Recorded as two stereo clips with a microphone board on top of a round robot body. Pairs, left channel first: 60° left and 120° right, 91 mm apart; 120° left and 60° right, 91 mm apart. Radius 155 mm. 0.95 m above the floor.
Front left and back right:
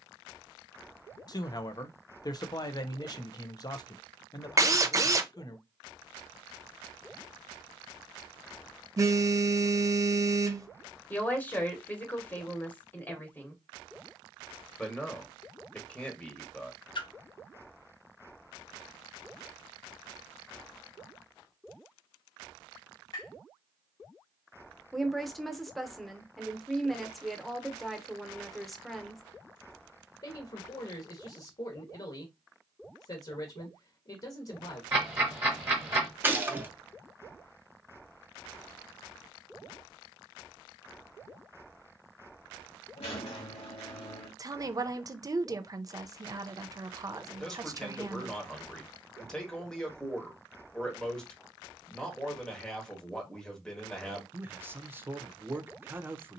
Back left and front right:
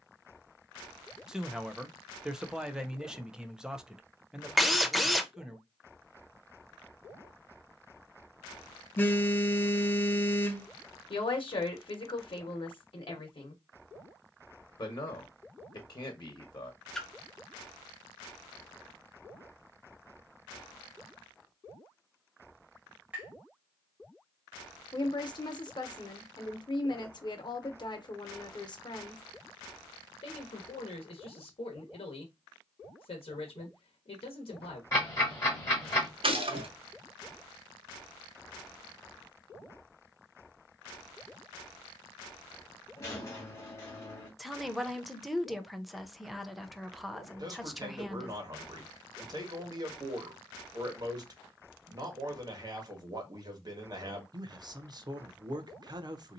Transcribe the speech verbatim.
Soon, however, their supply of ammunition became exhausted, and the schooner He always showed physical feebleness in everything. But no, it can't be, he thought. We embraced him as a specimen, and in three minutes we had all but died for one another as friends. Thinking from foreigners is just a sport in Italy, said Sir Richmond. It doesn't imply... Tell me what I am to do, dear princess, he added after a pause, and Just he touched her hand. Just pretend that we're not hungry, and take only a quarter, or at most, not more than a half of what we have been in the habit. You have some sort of work cut out for you.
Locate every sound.
1.3 s a man speaking: 20° left, 0.7 m
4.6 s a drill: 150° right, 0.7 m
9.0 s a phone buzzing: 175° right, 0.6 m
11.1 s a woman speaking: 130° left, 1.0 m
14.8 s a man speaking: 140° left, 1.2 m
16.9 s a splash: 35° left, 0.7 m
23.1 s tapping: 15° left, 1.5 m
24.9 s a woman speaking: 150° left, 0.9 m
30.2 s a man speaking: 95° left, 1.1 m
34.9 s ticking: 175° left, 0.8 m
36.2 s a gunshot: 50° right, 1.1 m
43.0 s a squeak: 60° left, 1.2 m
44.4 s a woman speaking: 150° right, 0.7 m
47.4 s a man speaking: 20° right, 1.6 m
54.3 s a man speaking: 60° right, 0.9 m